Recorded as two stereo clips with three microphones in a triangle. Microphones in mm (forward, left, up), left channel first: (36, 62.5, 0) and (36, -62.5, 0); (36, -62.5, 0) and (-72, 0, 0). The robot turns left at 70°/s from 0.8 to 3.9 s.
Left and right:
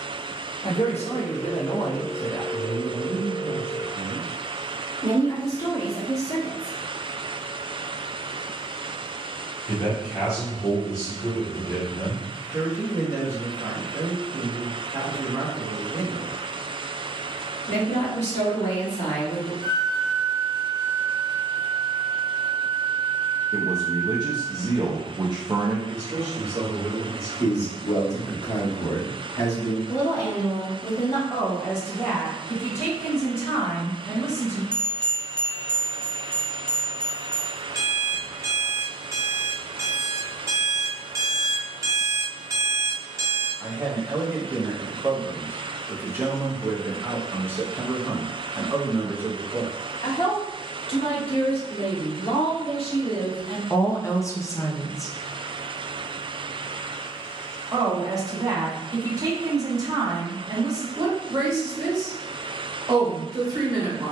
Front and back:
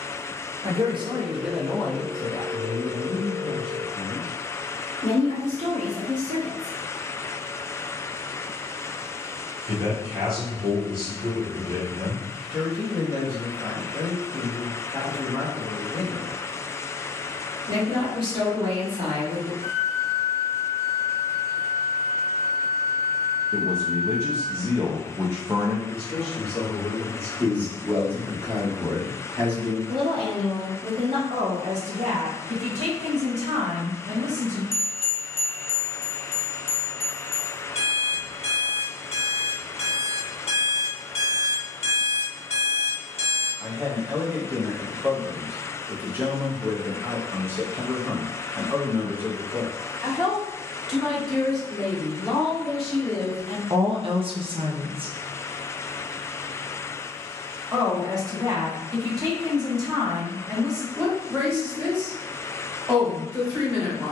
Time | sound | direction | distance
0.6 | a man speaking | 120° left | 0.9 m
2.5 | a man speaking | 10° left | 0.5 m
5.0 | a woman speaking | 150° left | 2.0 m
9.7 | a man speaking | 135° left | 1.2 m
12.5 | a man speaking | 150° right | 0.8 m
17.7 | a woman speaking | 105° left | 1.8 m
19.6 | a flute | 30° right | 0.6 m
23.5 | a man speaking | 145° right | 0.5 m
25.9 | a man speaking | 50° right | 1.0 m
27.4 | a man speaking | 75° left | 1.7 m
29.9 | a woman speaking | 130° left | 1.0 m
31.3 | a woman speaking | 160° left | 0.9 m
34.7 | a bell | 10° left | 0.6 m
37.8 | an alarm clock | 30° right | 0.8 m
43.6 | a man speaking | 150° right | 0.6 m
50.0 | a woman speaking | 60° left | 1.3 m
53.7 | a woman speaking | 140° left | 0.6 m
57.7 | a woman speaking | 150° right | 1.1 m
61.0 | a woman speaking | 135° right | 1.7 m